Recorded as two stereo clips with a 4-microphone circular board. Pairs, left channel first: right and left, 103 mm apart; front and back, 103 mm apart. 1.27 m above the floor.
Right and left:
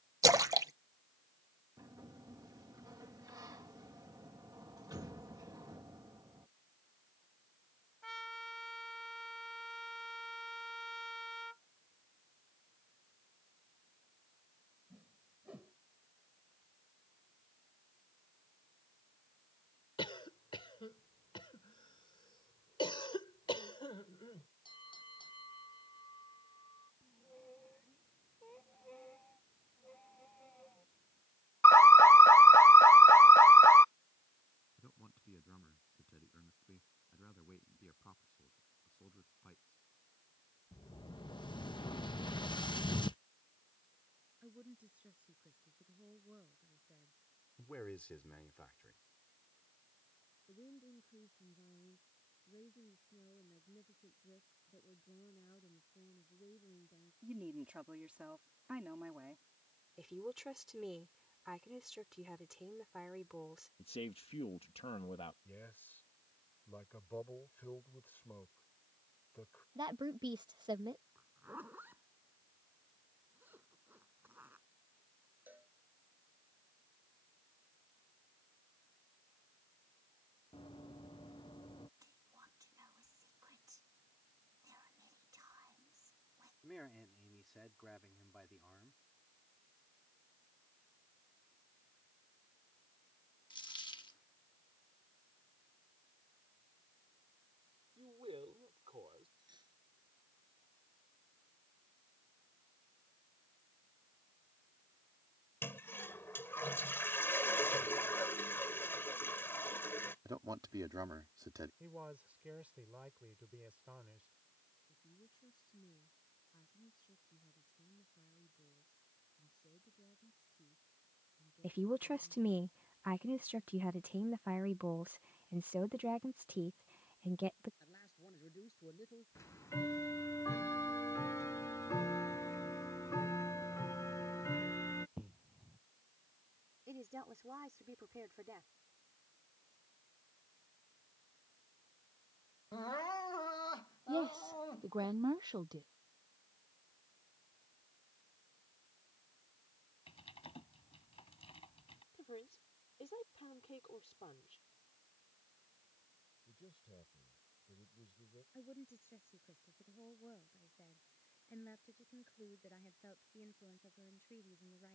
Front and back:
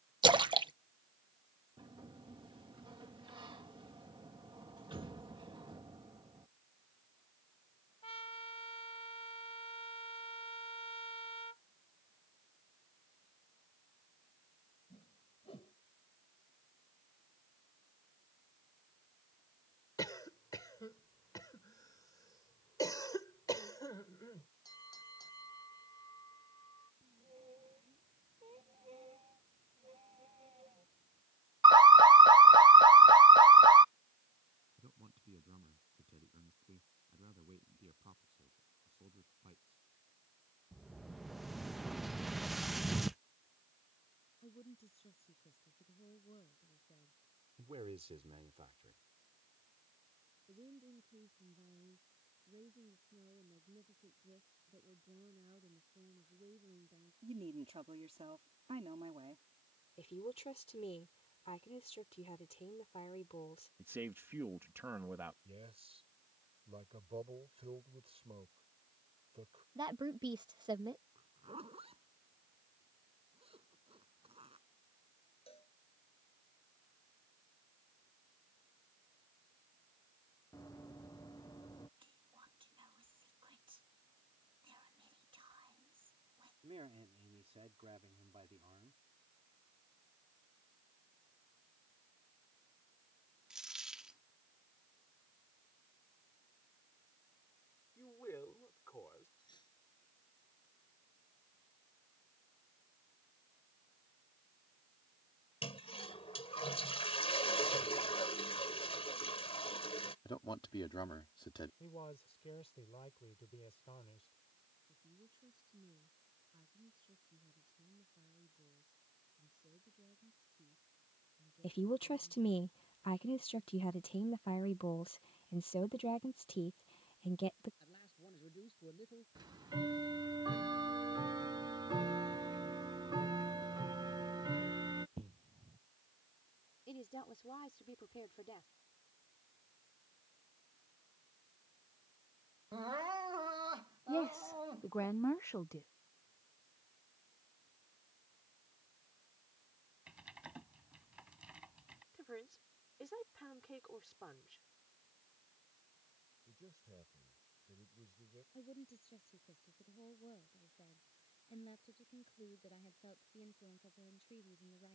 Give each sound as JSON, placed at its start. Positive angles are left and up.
{"t": 0.2, "sound": "a splash", "azimuth_deg": 145}
{"t": 1.8, "sound": "a sliding door", "azimuth_deg": 145}
{"t": 8.0, "sound": "a trumpet", "azimuth_deg": -5}
{"t": 14.9, "sound": "a whoosh", "azimuth_deg": 15}
{"t": 20.0, "sound": "a cough", "azimuth_deg": -55}
{"t": 24.6, "sound": "a bell", "azimuth_deg": -50}
{"t": 27.0, "sound": "a squeak", "azimuth_deg": -170}
{"t": 31.6, "sound": "an alarm", "azimuth_deg": -145}
{"t": 34.8, "sound": "a man speaking", "azimuth_deg": -165}
{"t": 40.7, "sound": "an explosion", "azimuth_deg": -90}
{"t": 44.4, "sound": "a woman speaking", "azimuth_deg": 15}
{"t": 47.6, "sound": "a man speaking", "azimuth_deg": -165}
{"t": 50.5, "sound": "a woman speaking", "azimuth_deg": -145}
{"t": 57.2, "sound": "a woman speaking", "azimuth_deg": 170}
{"t": 60.0, "sound": "a woman speaking", "azimuth_deg": 5}
{"t": 63.8, "sound": "a man speaking", "azimuth_deg": -110}
{"t": 65.5, "sound": "a man speaking", "azimuth_deg": -160}
{"t": 69.8, "sound": "a woman speaking", "azimuth_deg": 135}
{"t": 71.2, "sound": "a zipper", "azimuth_deg": 160}
{"t": 75.5, "sound": "a cowbell", "azimuth_deg": 15}
{"t": 80.5, "sound": "running footsteps", "azimuth_deg": -55}
{"t": 82.0, "sound": "whispering", "azimuth_deg": 145}
{"t": 86.6, "sound": "a man speaking", "azimuth_deg": 180}
{"t": 93.5, "sound": "a dropped coin", "azimuth_deg": -100}
{"t": 98.0, "sound": "a man speaking", "azimuth_deg": 65}
{"t": 99.4, "sound": "cutlery clinking", "azimuth_deg": 45}
{"t": 105.6, "sound": "a toilet flushing", "azimuth_deg": -20}
{"t": 110.2, "sound": "a man speaking", "azimuth_deg": 40}
{"t": 111.8, "sound": "a man speaking", "azimuth_deg": 15}
{"t": 114.9, "sound": "a woman speaking", "azimuth_deg": -135}
{"t": 121.6, "sound": "a woman speaking", "azimuth_deg": 20}
{"t": 127.8, "sound": "a man speaking", "azimuth_deg": -35}
{"t": 129.3, "sound": "ticking", "azimuth_deg": -145}
{"t": 135.2, "sound": "an explosion", "azimuth_deg": 170}
{"t": 136.9, "sound": "a woman speaking", "azimuth_deg": 30}
{"t": 142.7, "sound": "crying", "azimuth_deg": -135}
{"t": 144.1, "sound": "a woman speaking", "azimuth_deg": 55}
{"t": 150.1, "sound": "typing on a keyboard", "azimuth_deg": -100}
{"t": 152.1, "sound": "a woman speaking", "azimuth_deg": -90}
{"t": 156.5, "sound": "a man speaking", "azimuth_deg": -125}
{"t": 158.5, "sound": "a woman speaking", "azimuth_deg": -20}